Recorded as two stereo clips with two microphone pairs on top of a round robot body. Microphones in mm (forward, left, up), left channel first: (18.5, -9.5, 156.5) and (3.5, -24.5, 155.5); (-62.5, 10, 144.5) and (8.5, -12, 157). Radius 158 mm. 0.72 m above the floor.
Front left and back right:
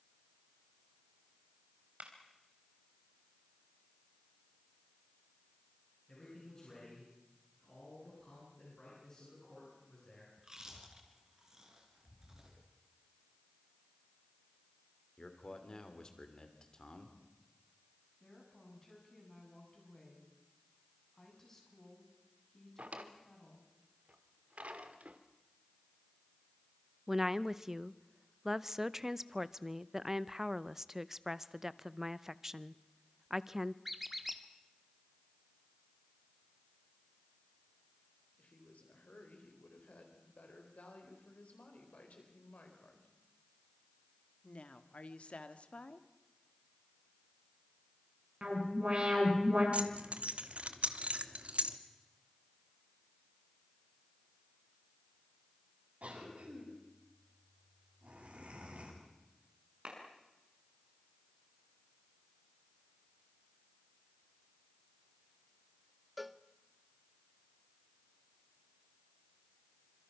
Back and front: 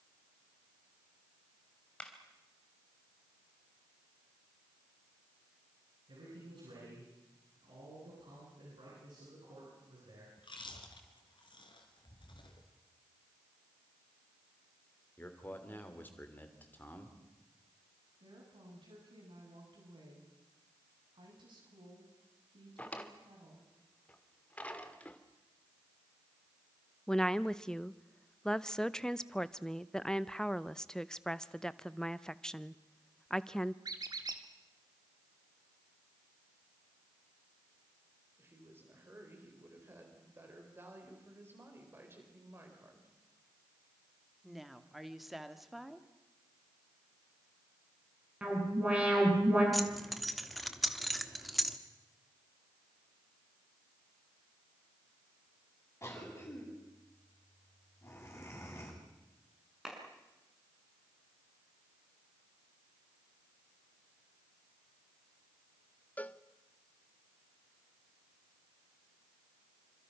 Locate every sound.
2.0 s a clap: 125° right, 3.5 m
6.1 s a man speaking: 20° right, 10 m
10.4 s chewing: 160° left, 3.5 m
15.2 s a man speaking: 100° left, 3.5 m
18.2 s a woman speaking: 25° right, 8 m
22.8 s a drawer: 125° right, 1.7 m
27.1 s a woman speaking: 170° right, 1.0 m
33.9 s a squeak: 50° right, 1.7 m
38.4 s a woman speaking: 45° left, 4.5 m
44.4 s a woman speaking: 75° left, 1.5 m
48.4 s an alarm: 95° right, 8 m
49.7 s keys jangling: 110° right, 1.4 m
56.0 s a cough: 145° right, 8.5 m
59.9 s a clap: 105° right, 6.5 m
66.2 s a cowbell: 145° left, 1.1 m